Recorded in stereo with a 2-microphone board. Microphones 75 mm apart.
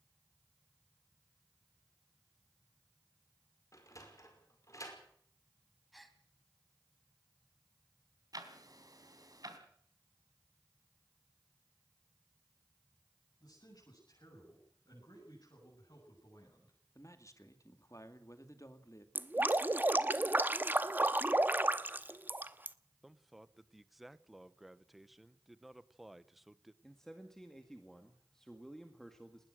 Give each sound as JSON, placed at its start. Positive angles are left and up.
{"t": 3.7, "sound": "a sliding door", "side_deg": 45, "distance_m": 5.0}
{"t": 5.9, "sound": "a gasp", "side_deg": 0, "distance_m": 3.0}
{"t": 8.3, "sound": "ticking", "side_deg": -55, "distance_m": 3.0}
{"t": 13.4, "sound": "a man speaking", "side_deg": 65, "distance_m": 9.5}
{"t": 16.9, "sound": "a man speaking", "side_deg": 45, "distance_m": 2.0}
{"t": 19.1, "sound": "dripping", "side_deg": -25, "distance_m": 0.9}
{"t": 23.0, "sound": "a man speaking", "side_deg": 0, "distance_m": 1.1}
{"t": 26.8, "sound": "a man speaking", "side_deg": 5, "distance_m": 1.9}